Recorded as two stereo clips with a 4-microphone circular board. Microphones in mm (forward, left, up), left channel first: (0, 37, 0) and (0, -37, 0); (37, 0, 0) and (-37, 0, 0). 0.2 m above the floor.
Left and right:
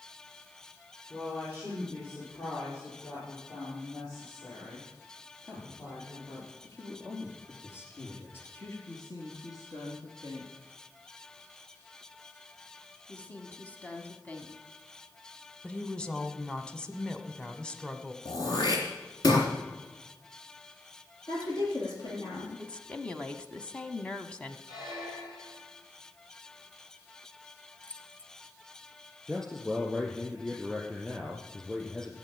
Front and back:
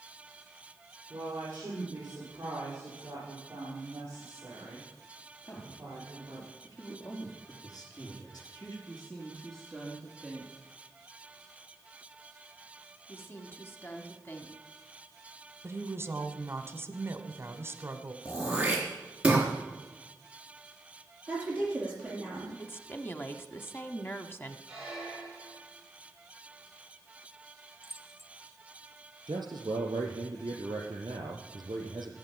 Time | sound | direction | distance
1.1 | a woman speaking | 130° left | 6.5 m
5.4 | a man speaking | 35° left | 4.5 m
8.9 | a woman speaking | 85° left | 2.5 m
13.1 | a woman speaking | 35° left | 1.5 m
15.6 | a woman speaking | 160° left | 1.2 m
18.2 | throat clearing | 105° left | 3.5 m
21.3 | a woman speaking | 105° left | 6 m
22.6 | a woman speaking | 30° left | 1.1 m
24.7 | a squeak | 105° left | 3.5 m
27.8 | keys jangling | 25° left | 1.3 m
29.3 | a man speaking | 170° left | 4 m